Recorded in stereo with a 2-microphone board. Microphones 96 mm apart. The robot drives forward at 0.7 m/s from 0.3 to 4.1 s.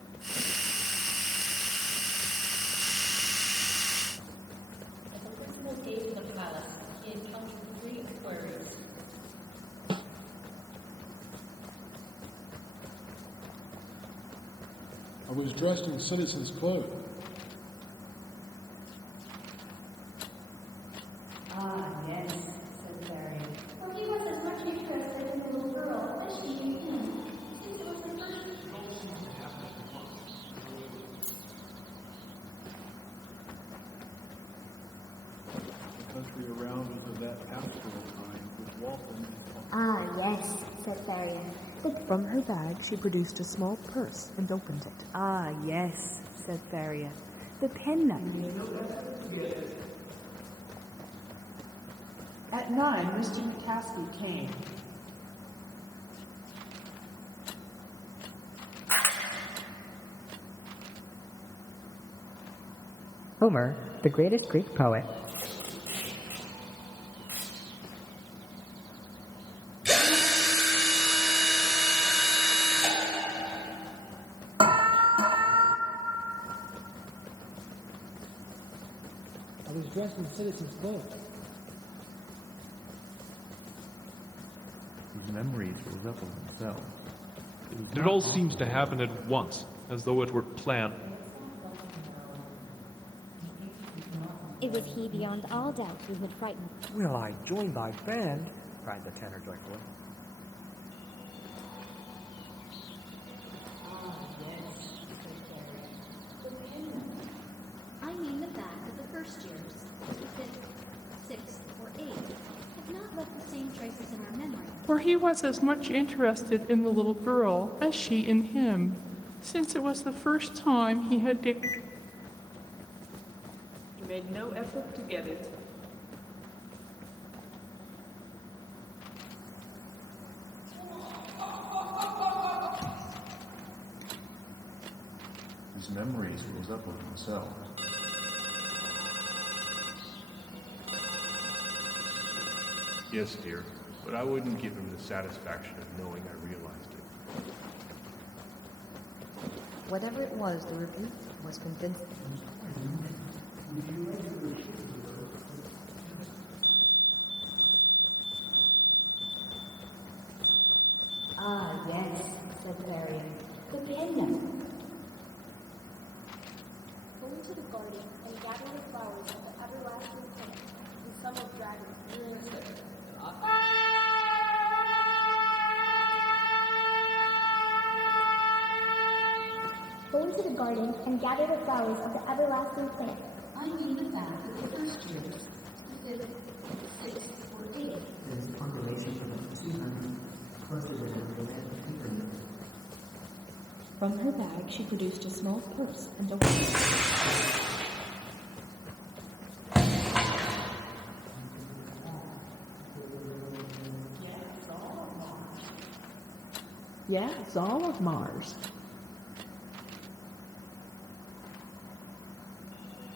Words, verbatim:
I was dressed in citizen's clothes. Ah, yes, said Fairy. Well, he was as much interested in the little girl as she knew him. Since it was the first. It all seems to happen at once. The country around us of that pastoral kind was welcome. Ah, yes, said Fairy. From her bag she produced a small purse and opened it. Ah, yes, said Faria. The penknife. At nine, Mister McCaskey came. Homer, the greatest Greek poet, I was dressed in citizen's clothes. His memories rose up on themselves. It, it all seems to happen at once, as though it were planned. It was he beyond all doubt who had frightened. Will I join thy band? Cried the tenor joyfully. Ah, yes, said Fairy. The penknife. I mean the back of the first years, fifth, sixth, or eighth, have not left the same traces in our memory. For he was as much interested in the little girl as she in him, since it was the first time he had dic- He made no effort to get it. His memories rose up of themselves. Yes, dear, but I wouldn't give him the satisfaction of knowing I realized it. Whatever it was, the rebuke was convincing. Ah, yes, said Marion. The penknife. Go into the garden and gather the flowers of the everlasting plant, and some of dragons. Go into the garden and gather the flowers of the everlasting plant. I mean the back of the first years, the fifth, sixth, or eighth. There is a population of two hundred, closer to the end. From her bag she produced a small purse and opened it. Yeah, it's all of Mars.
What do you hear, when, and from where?
5.1 s a woman speaking: 80° right, 5.5 m
9.9 s a snare drum: 55° right (ahead or behind), 0.7 m
15.3 s a man speaking: 65° left (ahead or behind), 1.7 m
21.5 s a woman speaking: 75° right (ahead or behind), 7.5 m
23.8 s a woman speaking: 55° right (ahead or behind), 8.5 m
28.6 s a man speaking: 10° right (ahead or behind), 8 m
31.2 s a dropped coin: 80° left, 5 m
36.0 s a man speaking: 25° left (ahead or behind), 2.5 m
39.7 s a woman speaking: 45° left (ahead or behind), 2 m
42.1 s a woman speaking: 35° left (ahead or behind), 0.6 m
45.1 s a woman speaking: 25° right (ahead or behind), 0.8 m
48.1 s a woman speaking: 40° left (ahead or behind), 9.5 m
52.5 s a woman speaking: 45° right (ahead or behind), 2.5 m
58.9 s a camera shutter: 25° left (ahead or behind), 3 m
63.4 s a man speaking: 15° left (ahead or behind), 0.5 m
65.2 s tape being pulled: 20° right (ahead or behind), 5 m
69.8 s a drill: centre (ahead or behind), 7.5 m
74.6 s an alarm: 65° right (ahead or behind), 1.2 m
79.7 s a man speaking: 75° right (ahead or behind), 1.1 m
85.1 s a man speaking: 20° right (ahead or behind), 1.0 m
87.9 s a man speaking: 10° left (ahead or behind), 0.9 m
91.0 s a woman speaking: 85° right, 5.5 m
94.6 s a woman speaking: 65° left (ahead or behind), 0.7 m
96.9 s a man speaking: 25° left (ahead or behind), 0.9 m
103.8 s a woman speaking: 65° right (ahead or behind), 5 m
108.0 s a woman speaking: 5° left (ahead or behind), 2.5 m
114.9 s a woman speaking: 5° left (ahead or behind), 0.9 m
121.6 s a microwave: 30° left (ahead or behind), 0.6 m
124.0 s a woman speaking: 5° right (ahead or behind), 3 m
130.8 s laughter: 75° right (ahead or behind), 7 m
132.8 s a thud: 40° left (ahead or behind), 4 m
135.7 s a man speaking: 50° right (ahead or behind), 2.5 m
137.8 s a ringtone: 80° right, 1.3 m
143.1 s a man speaking: centre (ahead or behind), 1.8 m
149.9 s a woman speaking: 45° left (ahead or behind), 1.3 m
152.1 s a man speaking: 15° right (ahead or behind), 6 m
156.6 s a fire alarm: 40° right (ahead or behind), 5.5 m
161.4 s a woman speaking: 65° left (ahead or behind), 4 m
167.2 s a woman speaking: 55° right (ahead or behind), 2.5 m
172.1 s a man speaking: 80° left, 5 m
173.4 s a trumpet: 60° left (ahead or behind), 3.5 m
180.1 s a woman speaking: 65° left (ahead or behind), 1.5 m
183.6 s a woman speaking: 50° right (ahead or behind), 7.5 m
188.2 s a man speaking: 40° left (ahead or behind), 8 m
194.0 s a woman speaking: 80° right, 1.8 m
196.4 s breaking glass: 5° right (ahead or behind), 6 m
201.2 s a woman speaking: 80° left, 5 m
204.2 s a woman speaking: 60° right (ahead or behind), 7.5 m
207.1 s a woman speaking: 40° left (ahead or behind), 0.7 m